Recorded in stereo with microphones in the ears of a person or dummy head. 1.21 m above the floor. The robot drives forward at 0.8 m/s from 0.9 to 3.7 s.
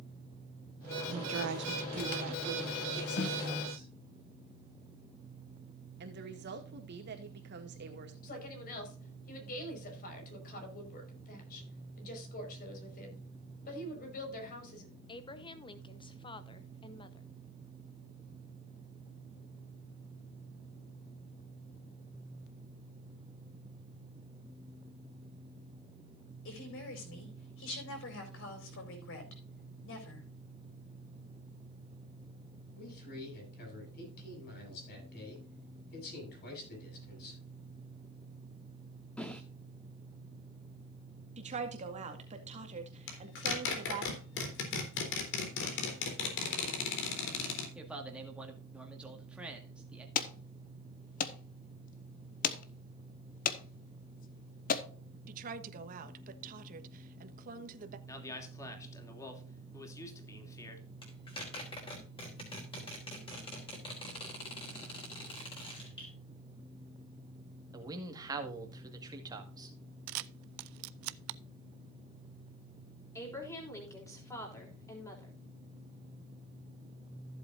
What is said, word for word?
and drives me to do what I'm doing. Yes, it does. And the result will be that he becomes a worse... Just like anyone else, he would gaily set fire to a cot of woodwork and thatch, and just scorch those within. But he would rebuild their houses. Abraham Lincoln's father and mother. If he marries me, he shall never have cause for regret. Never. We three had covered eighteen miles that day. It seemed twice the distance. She tried to go out, but tottered and clung to the back. Your father named one of Norman's old friends, the editor. She tried to go out, but tottered and clung to the back. Now the ice clashed, and the wolf, who was used to being feared, the wind howled through the treetops. Abraham Lincoln's father and mother.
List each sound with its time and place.
1.1 s a woman speaking: 75° right (ahead or behind), 1.2 m; by 3.9 s 25° right (ahead or behind), 2.5 m
3.2 s a snare drum: 65° left (ahead or behind), 5.5 m
6.0 s a woman speaking: 50° right (ahead or behind), 2 m
8.2 s a woman speaking: 50° left (ahead or behind), 5 m
15.1 s a woman speaking: 25° left (ahead or behind), 1.0 m
26.4 s a woman speaking: 65° left (ahead or behind), 4.5 m
32.8 s a man speaking: 55° left (ahead or behind), 9 m
39.2 s a whoosh: 5° left (ahead or behind), 1.1 m
41.4 s a woman speaking: 35° right (ahead or behind), 2.0 m
43.1 s a zipper: 70° left (ahead or behind), 3.5 m
47.8 s a man speaking: 5° right (ahead or behind), 1.7 m
50.1 s an alarm: 40° left (ahead or behind), 1.1 m
55.3 s a woman speaking: 45° right (ahead or behind), 1.3 m
58.1 s a man speaking: 20° left (ahead or behind), 3 m
61.0 s a zipper: 25° left (ahead or behind), 4 m
67.7 s a man speaking: 15° right (ahead or behind), 1.8 m
70.1 s a camera shutter: 75° right (ahead or behind), 0.5 m
73.2 s a woman speaking: 20° left (ahead or behind), 4 m